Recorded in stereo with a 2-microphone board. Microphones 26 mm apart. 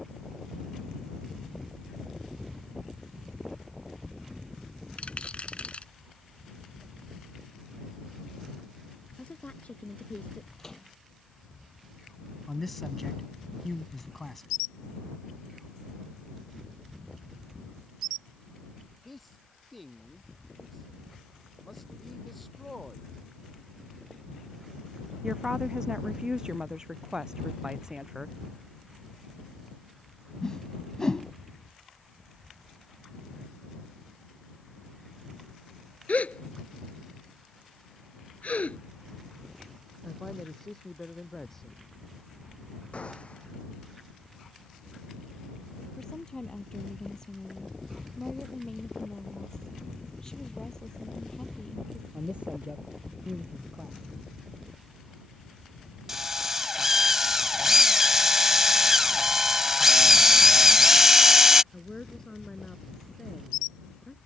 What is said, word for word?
How does that chicken into pieces? On this subject, Hume is the classic. This thing must be destroyed. Your father has not refused your mother's request, replied Sandford. I find that it suits me better than breadstick. For some time after leaving his family, Margaret remained in the house. She was restless and unhappy and could... On this subject, Hume is the classic. A word was on my mouth to say, but I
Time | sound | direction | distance
5.0 | a rattle | 55° left (ahead or behind) | ?
9.2 | a woman speaking | 65° left (ahead or behind) | ?
10.6 | a microwave | 20° left (ahead or behind) | ?
12.5 | a man speaking | 10° left (ahead or behind) | ?
19.1 | a man speaking | 5° left (ahead or behind) | ?
25.2 | a woman speaking | 25° right (ahead or behind) | ?
30.4 | a whoosh | 25° left (ahead or behind) | ?
36.1 | a gasp | 80° left | ?
40.0 | a man speaking | 15° left (ahead or behind) | ?
42.9 | a gunshot | 55° left (ahead or behind) | ?
46.0 | a woman speaking | 25° left (ahead or behind) | ?
52.1 | a man speaking | 50° right (ahead or behind) | ?
56.1 | a drill | 20° right (ahead or behind) | ?
61.7 | a woman speaking | 25° left (ahead or behind) | ?